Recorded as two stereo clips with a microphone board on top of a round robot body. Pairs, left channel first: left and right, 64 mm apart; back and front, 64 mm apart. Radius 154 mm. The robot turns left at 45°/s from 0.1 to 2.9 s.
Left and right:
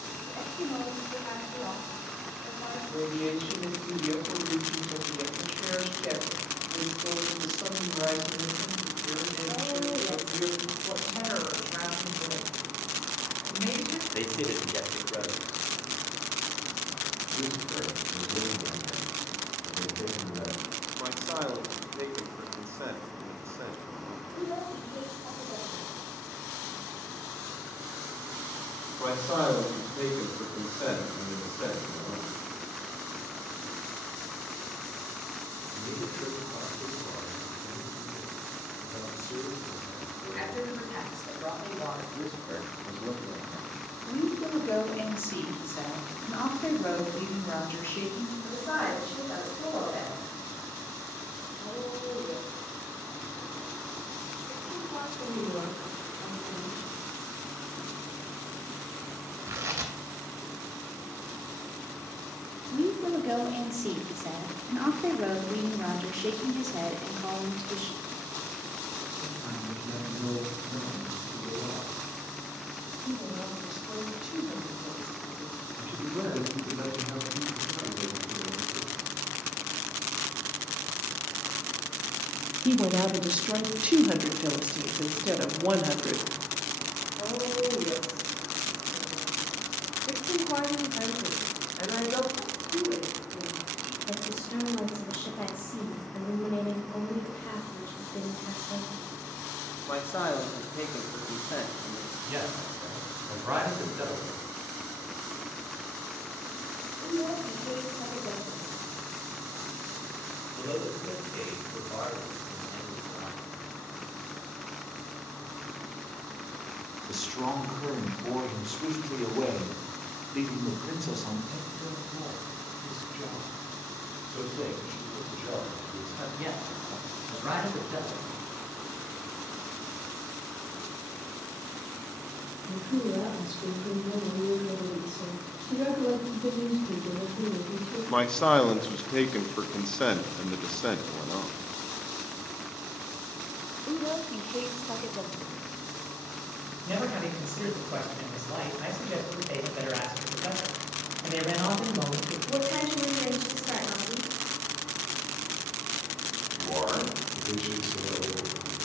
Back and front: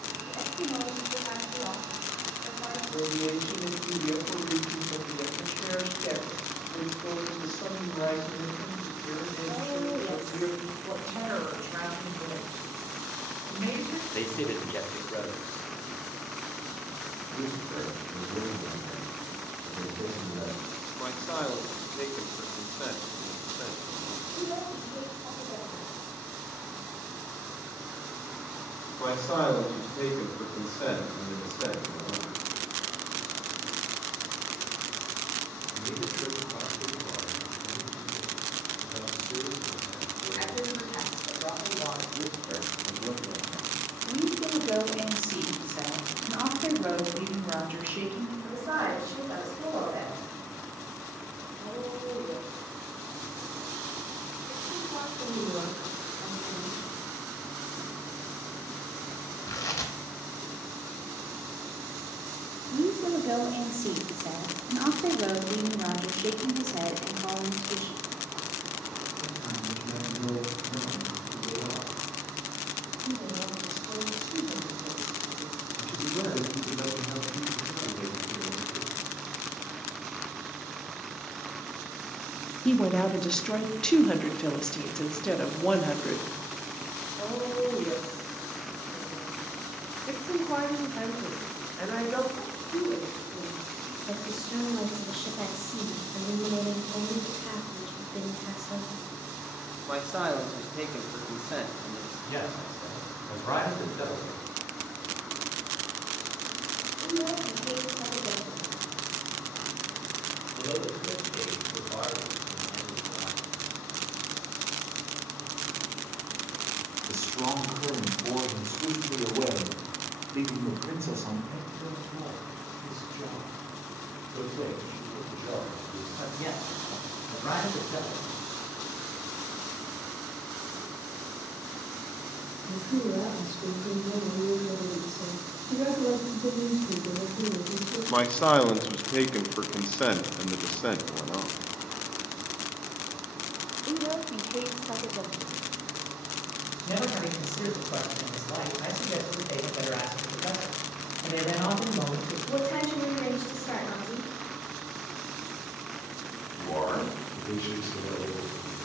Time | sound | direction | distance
0.3 | a woman speaking | 170° right | 3 m
2.9 | a woman speaking | 175° right | 2.5 m
9.5 | a woman speaking | straight ahead | 1.3 m
10.8 | a woman speaking | 45° left | 2 m
14.1 | a man speaking | 140° left | 1.0 m
17.3 | a man speaking | 40° left | 3.5 m
21.0 | a man speaking | 115° right | 1.1 m
24.3 | a woman speaking | 50° left | 4 m
29.0 | a man speaking | 145° left | 4 m
35.7 | a man speaking | 120° left | 2.5 m
40.4 | a man speaking | 175° left | 2.5 m
42.1 | a man speaking | 10° left | 1.2 m
44.1 | a woman speaking | 50° left | 1.9 m
48.4 | a woman speaking | 30° left | 4 m
51.6 | a woman speaking | 55° left | 3 m
55.2 | a woman speaking | 70° left | 4 m
59.5 | tearing paper | 140° right | 0.6 m
62.7 | a woman speaking | 15° right | 1.1 m
69.2 | a man speaking | 125° left | 3 m
73.0 | a woman speaking | straight ahead | 1.9 m
75.8 | a man speaking | 140° right | 2 m
82.7 | a woman speaking | 120° right | 1.0 m
87.2 | a woman speaking | 100° left | 1.0 m
92.4 | a woman speaking | 160° right | 3 m
94.1 | a woman speaking | 85° left | 1.5 m
99.9 | a man speaking | 70° left | 1.1 m
102.3 | a man speaking | 150° right | 2.5 m
107.0 | a woman speaking | 105° left | 3.5 m
110.5 | a man speaking | 150° left | 3.5 m
117.1 | a man speaking | straight ahead | 1.6 m
121.5 | a man speaking | 5° left | 2.5 m
126.4 | a man speaking | 155° right | 3 m
132.7 | a woman speaking | 20° right | 1.3 m
138.1 | a man speaking | 150° left | 0.7 m
143.9 | a woman speaking | 15° left | 0.8 m
146.8 | a man speaking | 160° right | 3 m
152.4 | a woman speaking | 170° right | 2.5 m
156.6 | a man speaking | 175° right | 2.5 m